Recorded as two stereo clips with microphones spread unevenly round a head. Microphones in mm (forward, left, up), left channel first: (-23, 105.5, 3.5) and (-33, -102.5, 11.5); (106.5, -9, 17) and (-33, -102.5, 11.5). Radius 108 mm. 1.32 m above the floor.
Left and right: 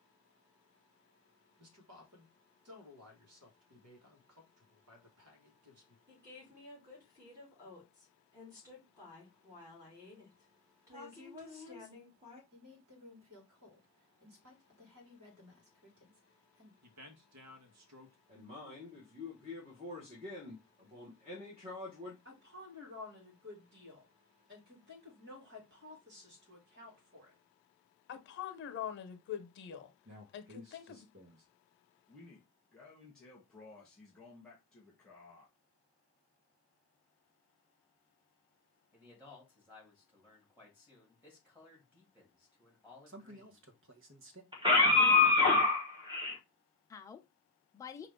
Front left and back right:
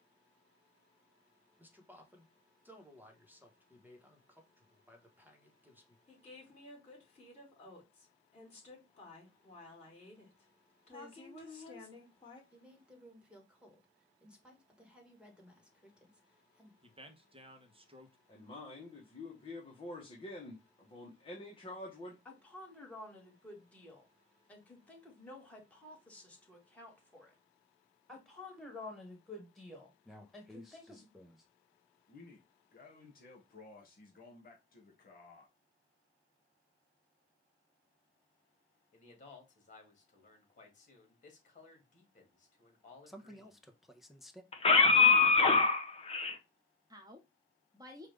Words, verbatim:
Mister Boffin, don't allow yourself to be made uncomfortable by the pang it gives me. He gave me a good feed of oats and stood by while I ate it. Lizzie was standing quiet. They made the room feel cold, in spite of the heavy red damask curtains. And he bent down and stroked. And mind, if you appear before us again, upon any charge what... I pondered on it a good deal, and could think of no hypothesis to account for it. I pondered on it a good deal, now and could think of... First. Winnie, go and tell Price he's gone back to the car. In the adult, as I was to learn quite soon, this color deepens to an olive Something green. else took place instead. How? Buddy?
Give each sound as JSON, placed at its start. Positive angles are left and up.
{"t": 1.6, "sound": "a man speaking", "azimuth_deg": -65, "distance_m": 1.3}
{"t": 6.1, "sound": "a woman speaking", "azimuth_deg": -15, "distance_m": 3.5}
{"t": 10.9, "sound": "a woman speaking", "azimuth_deg": -25, "distance_m": 2.5}
{"t": 12.5, "sound": "a woman speaking", "azimuth_deg": -60, "distance_m": 1.6}
{"t": 16.8, "sound": "a man speaking", "azimuth_deg": -85, "distance_m": 1.0}
{"t": 18.3, "sound": "a man speaking", "azimuth_deg": -25, "distance_m": 1.3}
{"t": 22.2, "sound": "a woman speaking", "azimuth_deg": -50, "distance_m": 1.9}
{"t": 28.1, "sound": "a woman speaking", "azimuth_deg": 125, "distance_m": 0.9}
{"t": 30.1, "sound": "a man speaking", "azimuth_deg": -55, "distance_m": 0.9}
{"t": 32.1, "sound": "a man speaking", "azimuth_deg": 0, "distance_m": 2.0}
{"t": 38.9, "sound": "a man speaking", "azimuth_deg": -10, "distance_m": 2.0}
{"t": 43.1, "sound": "a man speaking", "azimuth_deg": -55, "distance_m": 0.8}
{"t": 44.5, "sound": "a scream", "azimuth_deg": -20, "distance_m": 1.2}
{"t": 46.9, "sound": "a woman speaking", "azimuth_deg": 155, "distance_m": 0.6}